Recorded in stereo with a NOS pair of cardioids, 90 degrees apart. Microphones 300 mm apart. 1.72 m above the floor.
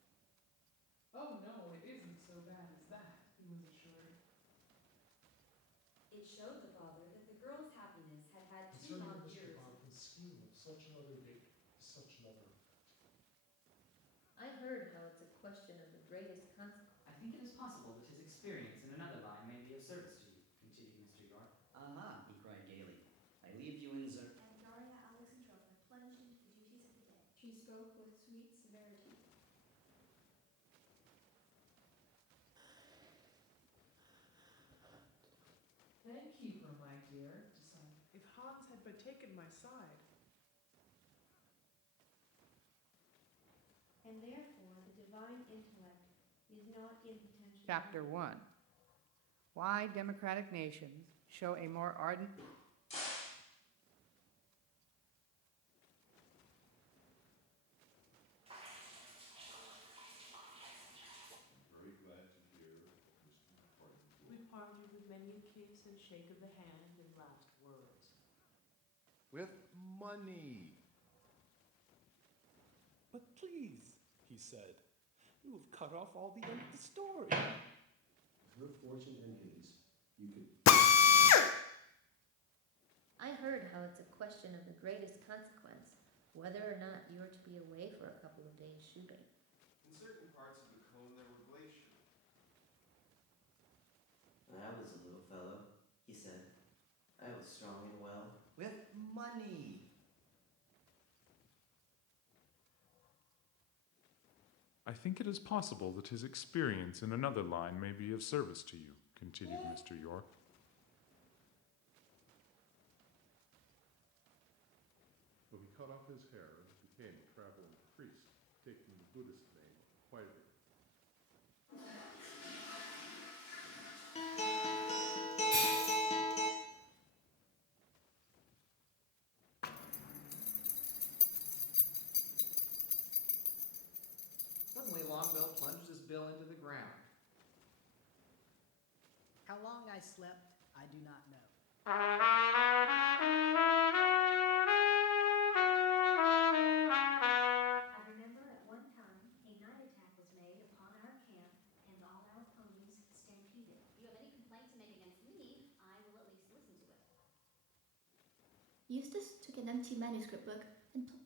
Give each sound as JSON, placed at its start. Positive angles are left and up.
{"t": 1.1, "sound": "a woman speaking", "azimuth_deg": 25, "distance_m": 3.5}
{"t": 6.1, "sound": "a woman speaking", "azimuth_deg": 40, "distance_m": 4.5}
{"t": 8.7, "sound": "a man speaking", "azimuth_deg": 60, "distance_m": 4.5}
{"t": 14.4, "sound": "a woman speaking", "azimuth_deg": 30, "distance_m": 3.0}
{"t": 17.1, "sound": "a man speaking", "azimuth_deg": 65, "distance_m": 3.0}
{"t": 21.7, "sound": "a man speaking", "azimuth_deg": -70, "distance_m": 1.9}
{"t": 24.4, "sound": "a woman speaking", "azimuth_deg": -60, "distance_m": 3.0}
{"t": 27.4, "sound": "a woman speaking", "azimuth_deg": 30, "distance_m": 2.5}
{"t": 32.6, "sound": "whispering", "azimuth_deg": -15, "distance_m": 1.0}
{"t": 36.0, "sound": "a woman speaking", "azimuth_deg": 65, "distance_m": 3.5}
{"t": 38.1, "sound": "a woman speaking", "azimuth_deg": 35, "distance_m": 1.6}
{"t": 44.0, "sound": "a woman speaking", "azimuth_deg": 25, "distance_m": 3.0}
{"t": 47.7, "sound": "a man speaking", "azimuth_deg": -70, "distance_m": 0.5}
{"t": 52.4, "sound": "a crack", "azimuth_deg": 20, "distance_m": 3.5}
{"t": 58.5, "sound": "dripping", "azimuth_deg": -20, "distance_m": 1.8}
{"t": 61.5, "sound": "a man speaking", "azimuth_deg": 30, "distance_m": 4.5}
{"t": 64.3, "sound": "a woman speaking", "azimuth_deg": 65, "distance_m": 1.7}
{"t": 69.3, "sound": "a man speaking", "azimuth_deg": -5, "distance_m": 0.9}
{"t": 73.1, "sound": "a man speaking", "azimuth_deg": -25, "distance_m": 0.7}
{"t": 76.4, "sound": "a microwave", "azimuth_deg": -25, "distance_m": 1.5}
{"t": 78.4, "sound": "a man speaking", "azimuth_deg": -60, "distance_m": 2.5}
{"t": 80.7, "sound": "a drill", "azimuth_deg": 65, "distance_m": 0.7}
{"t": 83.2, "sound": "a woman speaking", "azimuth_deg": -60, "distance_m": 1.2}
{"t": 89.8, "sound": "a man speaking", "azimuth_deg": 60, "distance_m": 5.0}
{"t": 94.5, "sound": "a man speaking", "azimuth_deg": 25, "distance_m": 3.5}
{"t": 98.6, "sound": "a man speaking", "azimuth_deg": -70, "distance_m": 1.5}
{"t": 104.9, "sound": "a man speaking", "azimuth_deg": 60, "distance_m": 0.5}
{"t": 109.4, "sound": "a child speaking", "azimuth_deg": 30, "distance_m": 2.0}
{"t": 115.5, "sound": "a man speaking", "azimuth_deg": -45, "distance_m": 0.9}
{"t": 121.7, "sound": "a toilet flushing", "azimuth_deg": 55, "distance_m": 4.0}
{"t": 124.2, "sound": "a guitar", "azimuth_deg": 20, "distance_m": 1.3}
{"t": 125.5, "sound": "breaking glass", "azimuth_deg": -10, "distance_m": 3.5}
{"t": 129.6, "sound": "a zipper", "azimuth_deg": 35, "distance_m": 0.6}
{"t": 134.8, "sound": "a man speaking", "azimuth_deg": 55, "distance_m": 1.6}
{"t": 139.5, "sound": "a man speaking", "azimuth_deg": 45, "distance_m": 0.8}
{"t": 141.9, "sound": "a trumpet", "azimuth_deg": 60, "distance_m": 0.8}
{"t": 147.9, "sound": "a woman speaking", "azimuth_deg": 55, "distance_m": 4.5}
{"t": 154.0, "sound": "a woman speaking", "azimuth_deg": 5, "distance_m": 3.5}
{"t": 158.9, "sound": "a woman speaking", "azimuth_deg": -40, "distance_m": 1.2}